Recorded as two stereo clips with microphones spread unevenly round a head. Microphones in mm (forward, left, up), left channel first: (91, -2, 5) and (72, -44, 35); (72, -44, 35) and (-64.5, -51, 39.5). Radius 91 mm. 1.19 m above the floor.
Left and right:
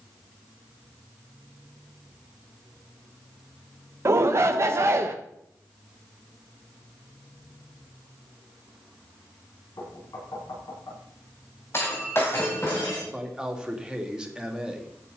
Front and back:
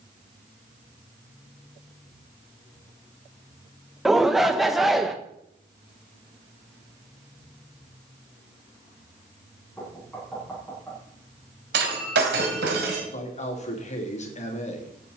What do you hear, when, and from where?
4.0 s a shout: 90° right, 0.8 m
9.8 s knocking: 90° left, 7 m
11.7 s breaking glass: 150° left, 2.5 m
13.1 s a man speaking: 35° right, 2.5 m